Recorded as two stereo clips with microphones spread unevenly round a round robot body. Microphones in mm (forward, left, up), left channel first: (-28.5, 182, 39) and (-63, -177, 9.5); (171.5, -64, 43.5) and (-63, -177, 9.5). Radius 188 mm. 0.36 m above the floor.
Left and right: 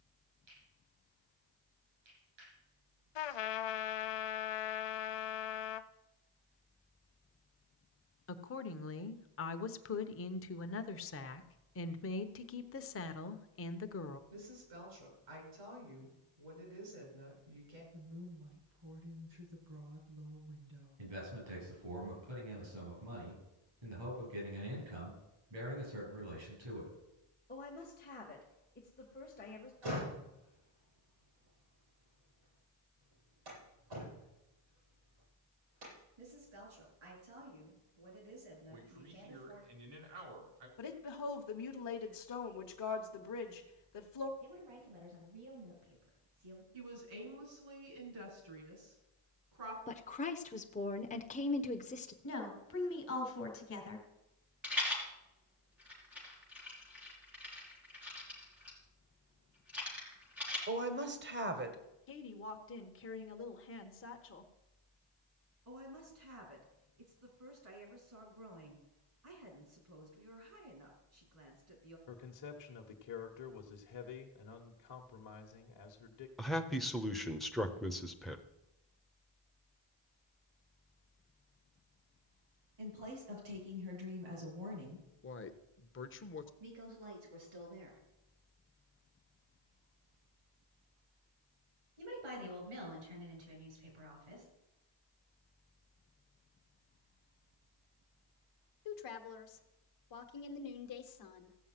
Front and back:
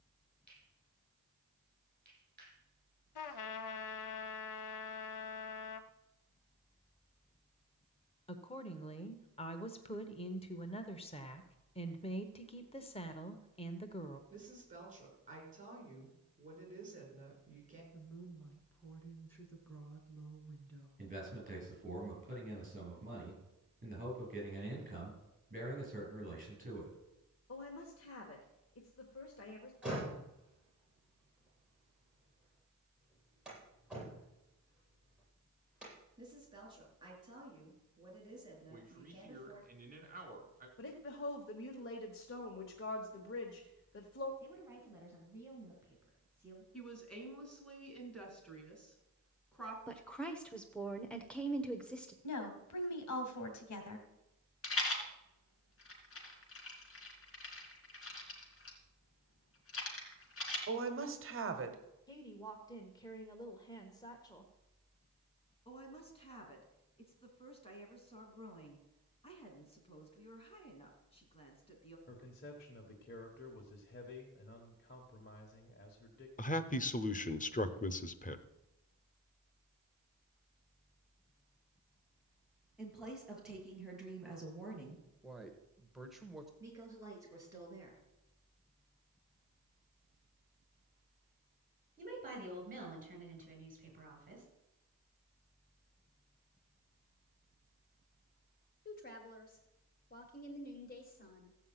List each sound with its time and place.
0.5 s cutlery clinking: 100° right, 9 m
3.1 s a trumpet: 55° left, 0.6 m
8.3 s a woman speaking: 90° left, 0.9 m
14.3 s a woman speaking: 95° right, 6.5 m
17.9 s a woman speaking: 60° right, 5 m
21.0 s a man speaking: 100° right, 9.5 m
27.5 s a woman speaking: 20° left, 1.6 m
29.8 s a door slam: 70° right, 8.5 m
36.2 s a woman speaking: 80° right, 7 m
38.7 s a man speaking: 100° right, 4 m
40.8 s a woman speaking: 65° left, 1.2 m
44.4 s a woman speaking: 75° right, 3.5 m
46.7 s a woman speaking: 60° right, 5.5 m
49.9 s a woman speaking: 125° left, 0.8 m
52.2 s a woman speaking: 30° left, 2.5 m
54.6 s a rattle: 10° right, 3.5 m
60.7 s a woman speaking: 145° right, 1.7 m
62.1 s a woman speaking: 105° left, 1.2 m
65.7 s a woman speaking: 45° right, 4.5 m
72.1 s a man speaking: 75° left, 1.2 m
76.4 s a man speaking: 15° right, 0.8 m
82.8 s a woman speaking: 65° right, 6.5 m
85.2 s a man speaking: 125° left, 0.9 m
86.6 s a woman speaking: 75° right, 6.5 m
92.0 s a woman speaking: 95° right, 8 m
98.8 s a woman speaking: 85° left, 1.3 m